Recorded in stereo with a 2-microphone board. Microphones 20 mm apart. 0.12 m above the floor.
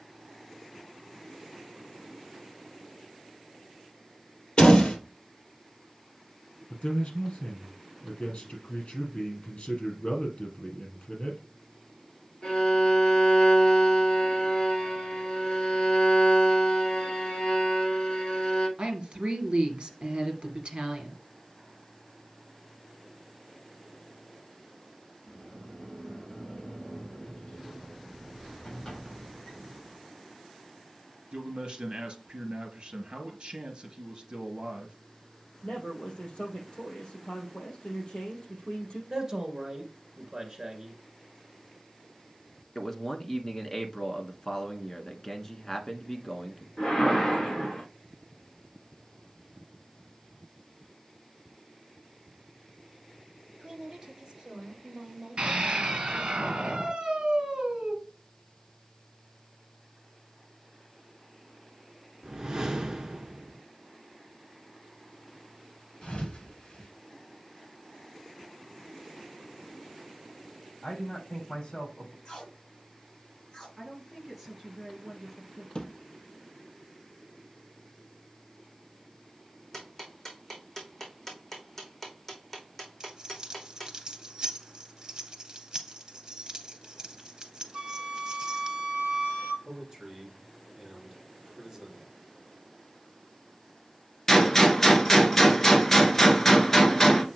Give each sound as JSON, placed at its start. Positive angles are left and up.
{"t": 4.6, "sound": "a door slam", "side_deg": 45, "distance_m": 2.5}
{"t": 6.7, "sound": "a man speaking", "side_deg": 55, "distance_m": 2.5}
{"t": 12.4, "sound": "a violin", "side_deg": 50, "distance_m": 5.0}
{"t": 18.8, "sound": "a woman speaking", "side_deg": -50, "distance_m": 2.0}
{"t": 25.2, "sound": "a sliding door", "side_deg": 25, "distance_m": 3.5}
{"t": 31.3, "sound": "a man speaking", "side_deg": -50, "distance_m": 1.7}
{"t": 35.6, "sound": "a man speaking", "side_deg": 50, "distance_m": 5.0}
{"t": 39.1, "sound": "a man speaking", "side_deg": -30, "distance_m": 1.9}
{"t": 42.8, "sound": "a man speaking", "side_deg": 20, "distance_m": 1.1}
{"t": 46.8, "sound": "a whoosh", "side_deg": 25, "distance_m": 2.5}
{"t": 53.5, "sound": "a woman speaking", "side_deg": -35, "distance_m": 2.0}
{"t": 55.4, "sound": "a scream", "side_deg": -45, "distance_m": 2.5}
{"t": 62.2, "sound": "a whoosh", "side_deg": -30, "distance_m": 1.0}
{"t": 66.0, "sound": "a thud", "side_deg": 55, "distance_m": 3.0}
{"t": 70.8, "sound": "a man speaking", "side_deg": 30, "distance_m": 6.0}
{"t": 72.2, "sound": "tape being pulled", "side_deg": 20, "distance_m": 4.0}
{"t": 73.8, "sound": "a woman speaking", "side_deg": -5, "distance_m": 2.5}
{"t": 75.8, "sound": "a thud", "side_deg": 35, "distance_m": 1.4}
{"t": 79.7, "sound": "ticking", "side_deg": 15, "distance_m": 2.5}
{"t": 83.0, "sound": "keys jangling", "side_deg": -30, "distance_m": 1.2}
{"t": 87.7, "sound": "a flute", "side_deg": -50, "distance_m": 1.7}
{"t": 89.6, "sound": "a man speaking", "side_deg": -25, "distance_m": 2.0}
{"t": 94.3, "sound": "a gunshot", "side_deg": 15, "distance_m": 1.2}